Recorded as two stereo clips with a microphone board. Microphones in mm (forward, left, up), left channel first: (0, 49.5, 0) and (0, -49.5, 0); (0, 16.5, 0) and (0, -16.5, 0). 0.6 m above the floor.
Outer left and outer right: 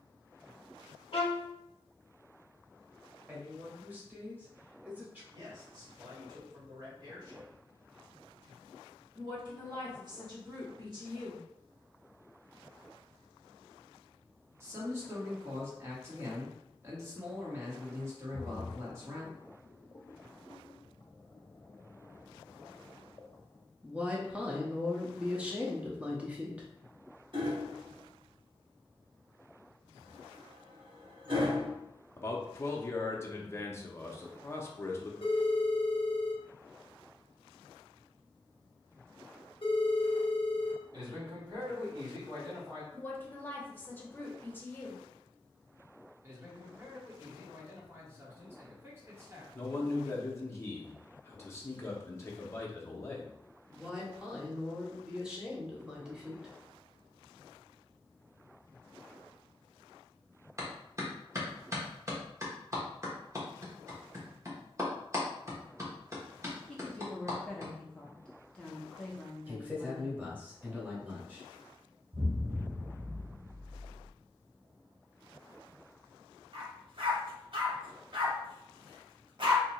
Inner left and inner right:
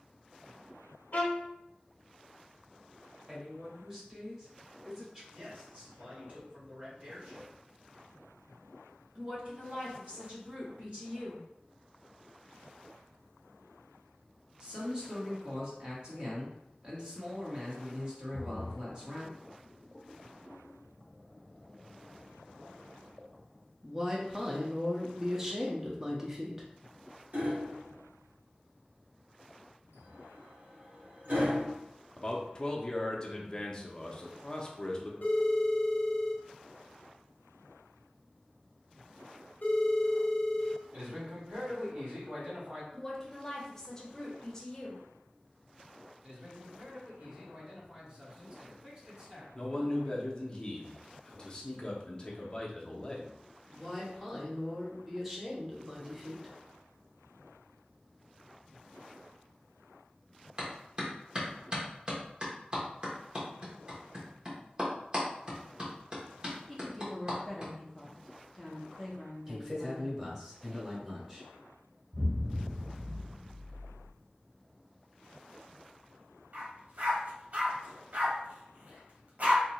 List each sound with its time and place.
1.1 s a violin: 65° left (ahead or behind), 0.7 m
3.3 s a woman speaking: 15° right (ahead or behind), 1.5 m
5.3 s a man speaking: 45° right (ahead or behind), 1.8 m
9.2 s a woman speaking: 50° right (ahead or behind), 1.4 m
14.6 s a man speaking: 25° right (ahead or behind), 1.3 m
18.3 s a splash: 30° left (ahead or behind), 0.6 m
23.8 s a woman speaking: 10° right (ahead or behind), 0.6 m
27.3 s hammering: 55° right (ahead or behind), 1.1 m
32.2 s a man speaking: 25° left (ahead or behind), 0.6 m
35.2 s a phone ringing: 60° left (ahead or behind), 0.9 m
40.9 s a man speaking: 50° right (ahead or behind), 1.4 m
42.9 s a woman speaking: 20° left (ahead or behind), 0.9 m
46.2 s a man speaking: 25° right (ahead or behind), 1.3 m
49.5 s a man speaking: 30° left (ahead or behind), 0.7 m
53.7 s a woman speaking: 5° right (ahead or behind), 1.1 m
60.6 s a clap: 30° right (ahead or behind), 1.1 m
66.7 s a woman speaking: 10° left (ahead or behind), 0.7 m
69.5 s a man speaking: 15° right (ahead or behind), 1.7 m
72.1 s an explosion: 75° right (ahead or behind), 0.7 m
76.5 s a dog barking: 60° right (ahead or behind), 0.9 m